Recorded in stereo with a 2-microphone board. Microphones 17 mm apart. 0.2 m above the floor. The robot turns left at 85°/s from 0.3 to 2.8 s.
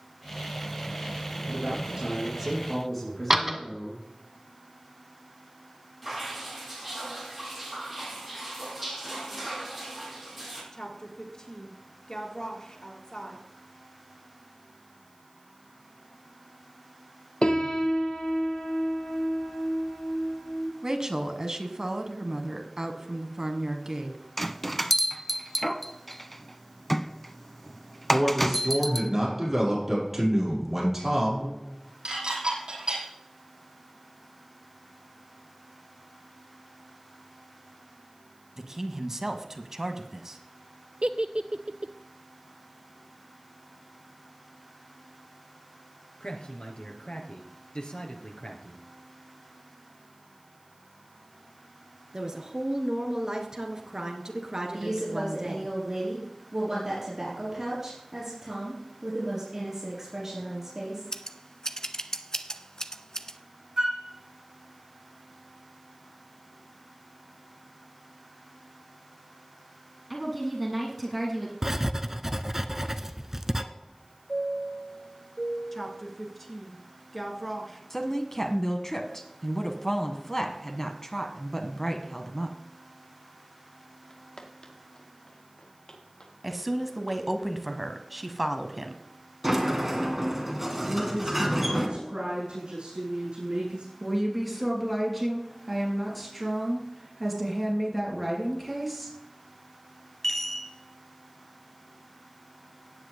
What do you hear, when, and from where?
1.5 s a man speaking: 80° right, 4.5 m; by 4.0 s 170° left, 4.5 m
3.3 s a door slam: 20° right (ahead or behind), 1.3 m
6.0 s dripping: centre (ahead or behind), 7 m
10.7 s a woman speaking: 50° left (ahead or behind), 4 m
17.4 s a piano: 70° left (ahead or behind), 1.7 m
20.8 s a woman speaking: 35° right (ahead or behind), 1.5 m
24.4 s a bell: 10° left (ahead or behind), 0.5 m
28.1 s a man speaking: 10° right (ahead or behind), 7 m
32.0 s dishes clattering: 60° right (ahead or behind), 4.5 m
38.6 s a man speaking: 25° right (ahead or behind), 1.3 m
41.0 s a giggle: 90° right, 0.6 m
46.2 s a man speaking: 70° left (ahead or behind), 3 m
52.1 s a woman speaking: 35° right (ahead or behind), 2.5 m
54.7 s a woman speaking: 25° right (ahead or behind), 6 m
61.1 s scissors: 40° left (ahead or behind), 0.7 m
63.8 s a flute: 45° right (ahead or behind), 2.5 m
70.1 s a woman speaking: centre (ahead or behind), 1.8 m
71.6 s writing: 20° right (ahead or behind), 0.7 m
74.3 s a chime: 55° left (ahead or behind), 2.5 m
75.7 s a woman speaking: 15° left (ahead or behind), 2.5 m
77.9 s a woman speaking: 25° left (ahead or behind), 1.2 m
84.1 s footsteps: 45° left (ahead or behind), 2.5 m; by 87.4 s 65° left (ahead or behind), 5.5 m
86.4 s a woman speaking: 5° right (ahead or behind), 1.1 m
89.4 s a sliding door: 10° right (ahead or behind), 2.5 m
90.9 s a woman speaking: 65° right (ahead or behind), 7.5 m
94.0 s a woman speaking: 5° left (ahead or behind), 4.5 m
100.2 s a chime: 20° left (ahead or behind), 2.5 m